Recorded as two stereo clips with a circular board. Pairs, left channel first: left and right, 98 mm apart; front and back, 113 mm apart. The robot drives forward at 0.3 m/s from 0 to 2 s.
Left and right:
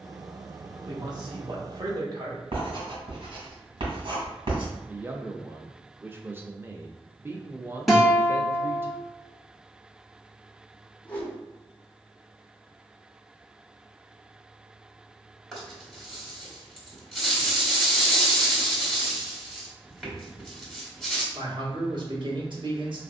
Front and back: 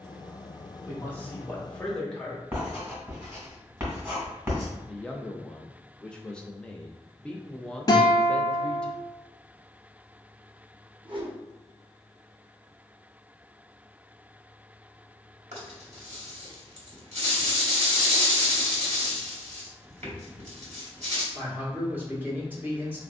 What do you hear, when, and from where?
0.9 s a man speaking: 60° right, 1.3 m; by 2.4 s 80° right, 1.3 m
2.5 s writing: 110° right, 1.9 m
4.9 s a man speaking: 70° right, 0.5 m
7.9 s a guitar: straight ahead, 0.7 m
11.1 s a whoosh: 160° left, 0.9 m
15.5 s a rattle: straight behind, 1.6 m
21.3 s a man speaking: 110° right, 1.3 m